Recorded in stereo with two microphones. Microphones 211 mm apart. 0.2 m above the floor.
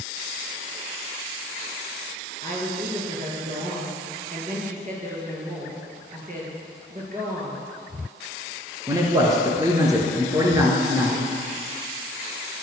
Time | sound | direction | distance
2.4 | a woman speaking | 40° right (ahead or behind) | 4 m
8.9 | a man speaking | 15° right (ahead or behind) | 2.5 m